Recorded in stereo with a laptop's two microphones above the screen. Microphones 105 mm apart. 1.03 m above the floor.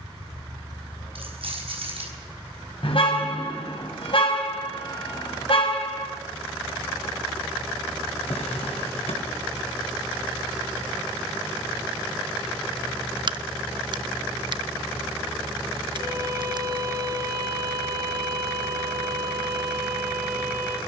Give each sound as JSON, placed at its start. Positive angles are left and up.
{"t": 1.1, "sound": "keys jangling", "side_deg": -65, "distance_m": 4.5}
{"t": 2.8, "sound": "a car horn", "side_deg": 60, "distance_m": 3.0}
{"t": 8.3, "sound": "a drawer", "side_deg": 70, "distance_m": 5.0}
{"t": 13.3, "sound": "a crack", "side_deg": -50, "distance_m": 0.6}
{"t": 16.0, "sound": "a violin", "side_deg": -45, "distance_m": 2.0}